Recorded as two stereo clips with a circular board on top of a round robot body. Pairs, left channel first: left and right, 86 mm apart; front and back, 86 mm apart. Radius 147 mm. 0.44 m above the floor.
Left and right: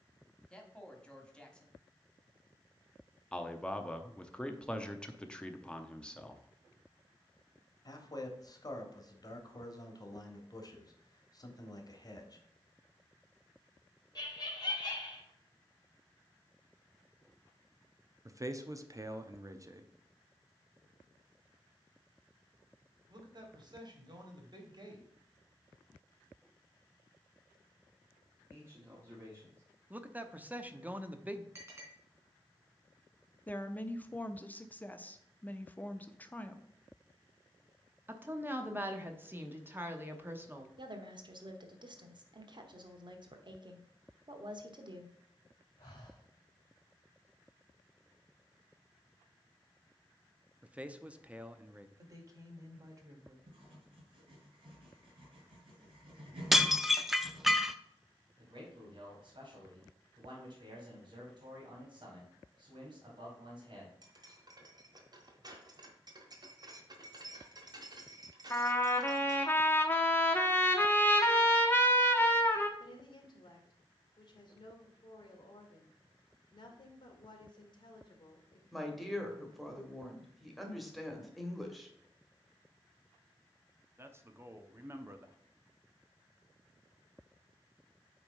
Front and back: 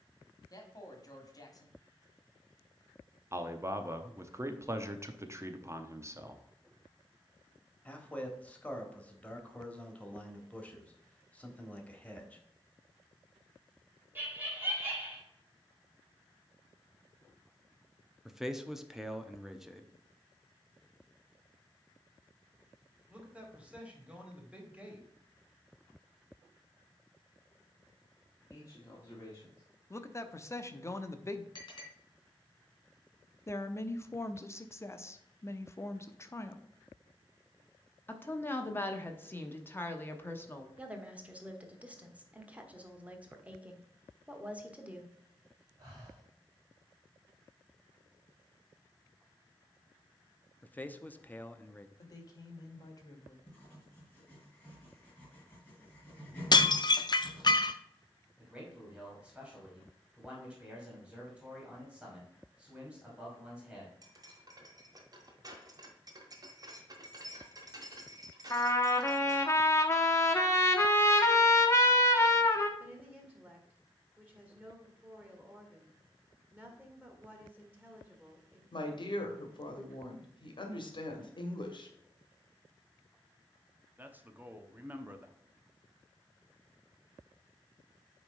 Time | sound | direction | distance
0.5 | a man speaking | 15° left | 1.8 m
3.3 | a man speaking | 160° left | 1.0 m
7.8 | a man speaking | 70° left | 1.6 m
14.2 | laughter | 115° left | 2 m
18.2 | a man speaking | 95° right | 0.9 m
23.1 | a man speaking | 105° right | 2 m
28.5 | a man speaking | 40° right | 1.7 m
29.9 | a man speaking | 30° right | 0.9 m
31.6 | a clink | 35° right | 3 m
33.5 | a woman speaking | 30° left | 0.9 m
38.1 | a woman speaking | 45° right | 1.3 m
40.8 | a woman speaking | 105° right | 1.3 m
45.8 | breathing | 135° left | 3.5 m
50.6 | a man speaking | 40° right | 0.7 m
52.0 | a woman speaking | 45° right | 1.8 m
53.5 | writing | 70° right | 4.5 m
56.5 | dishes clattering | 5° right | 0.7 m
58.4 | a man speaking | 95° right | 2.5 m
64.0 | cutlery clinking | 130° right | 1.4 m
68.5 | a trumpet | 40° left | 1.2 m
72.8 | a woman speaking | 115° left | 2.5 m
78.7 | a woman speaking | straight ahead | 1.5 m
84.0 | a man speaking | 125° right | 1.0 m